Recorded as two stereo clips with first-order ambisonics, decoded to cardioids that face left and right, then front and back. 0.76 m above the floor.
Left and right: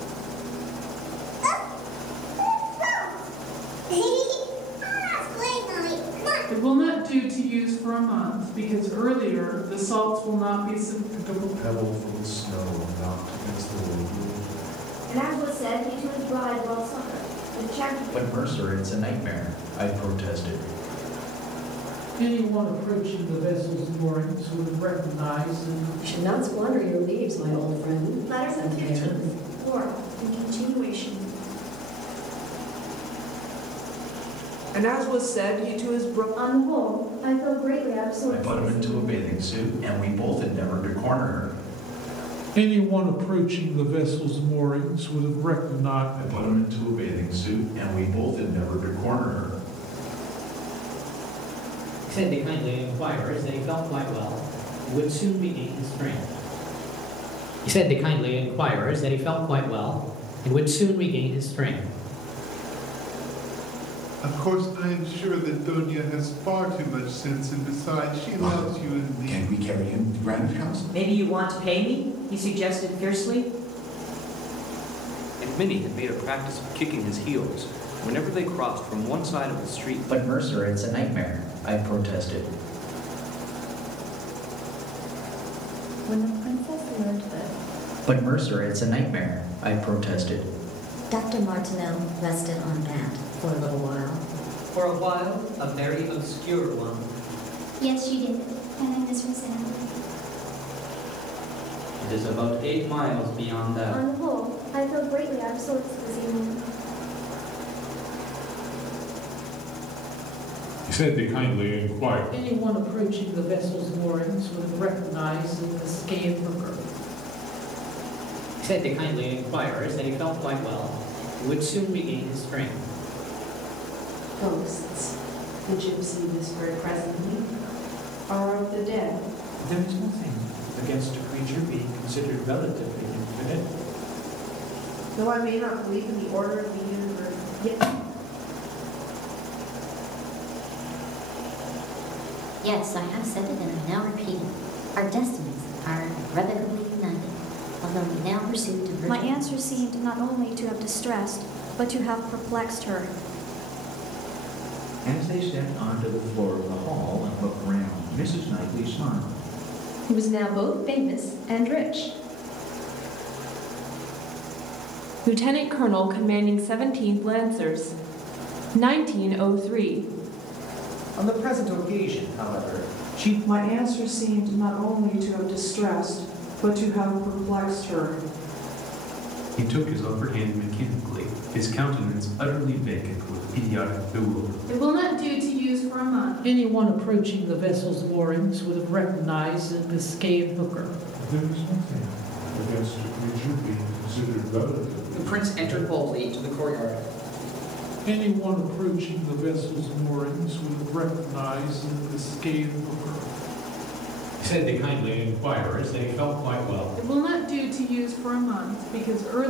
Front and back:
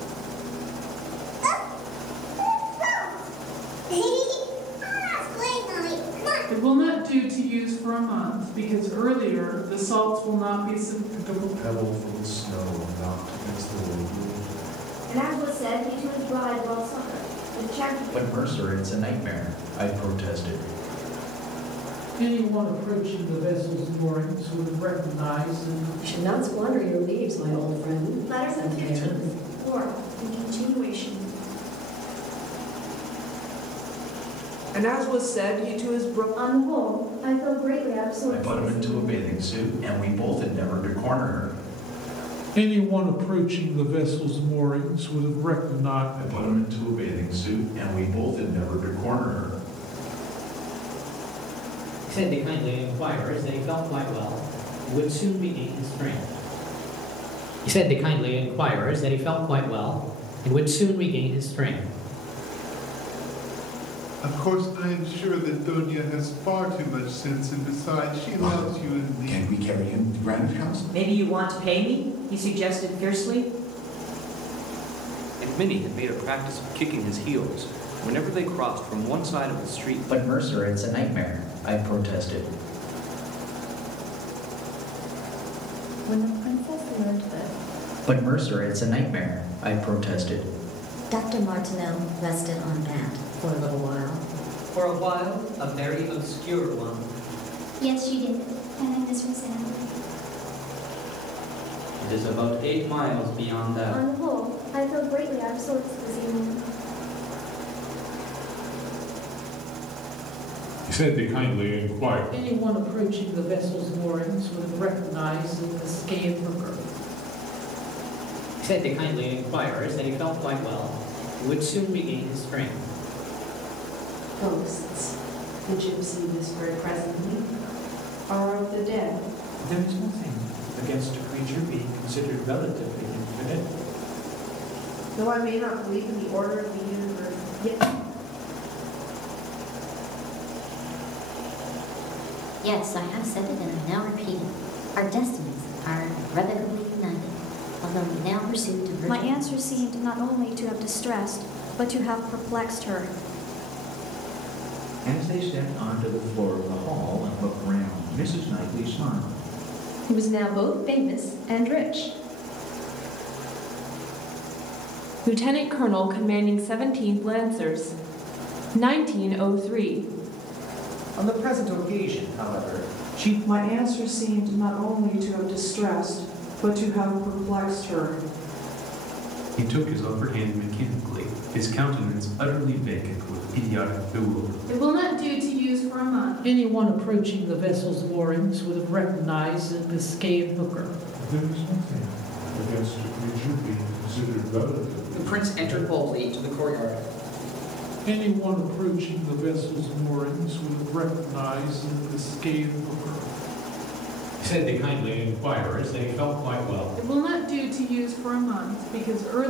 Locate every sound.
1.4 s a child speaking: 155° right, 1.1 m; by 6.4 s 90° right, 3 m
6.5 s a woman speaking: 170° right, 0.8 m
11.1 s a man speaking: 145° right, 1.4 m
15.1 s a woman speaking: 105° right, 1.6 m
18.1 s a man speaking: 125° left, 1.0 m
22.2 s a man speaking: 85° right, 1.0 m
26.0 s a woman speaking: 135° right, 1.7 m
28.2 s a woman speaking: 80° right, 2 m
34.7 s a woman speaking: 100° right, 0.8 m
36.4 s a woman speaking: 125° right, 1.7 m
38.3 s a man speaking: 75° right, 2 m
42.6 s a man speaking: 80° right, 0.6 m
46.1 s a man speaking: 105° right, 2.5 m
52.1 s a man speaking: 85° right, 1.5 m
57.7 s a man speaking: 55° left, 0.6 m
64.2 s a man speaking: 40° right, 0.9 m
68.4 s a man speaking: 15° right, 1.1 m
70.9 s a man speaking: 165° right, 0.7 m
75.4 s a man speaking: 150° left, 0.6 m
80.1 s a man speaking: 25° right, 1.2 m
86.1 s a woman speaking: 5° right, 1.1 m
88.1 s a man speaking: 105° right, 0.9 m
91.1 s a woman speaking: 60° left, 0.6 m
94.8 s a man speaking: 90° right, 2.0 m
97.8 s a woman speaking: 120° right, 1.5 m
102.0 s a man speaking: straight ahead, 1.5 m
103.9 s a woman speaking: 60° right, 1.3 m
110.9 s a man speaking: 80° left, 0.8 m
112.3 s a man speaking: 130° left, 1.0 m
118.6 s a man speaking: 45° right, 1.2 m
124.4 s a woman speaking: 135° right, 1.7 m
129.6 s a man speaking: 130° right, 1.3 m
135.2 s a woman speaking: 85° right, 0.7 m
137.8 s a splash: 40° left, 0.6 m
142.6 s a woman speaking: 35° right, 0.8 m
149.1 s a woman speaking: 55° right, 0.5 m
155.1 s a man speaking: 130° right, 0.6 m
160.1 s a woman speaking: 35° left, 0.8 m
165.3 s a woman speaking: 95° right, 0.5 m
171.2 s a man speaking: 140° left, 1.1 m
173.5 s a woman speaking: 120° right, 0.9 m
179.6 s a man speaking: 170° left, 1.0 m
184.7 s a woman speaking: 145° right, 1.6 m
186.4 s a man speaking: 100° right, 0.7 m
191.2 s a man speaking: 85° right, 1.1 m
195.1 s a man speaking: 25° right, 1.2 m
198.1 s a man speaking: 175° left, 0.8 m
204.4 s a man speaking: 105° right, 2.5 m
207.0 s a woman speaking: 125° right, 0.7 m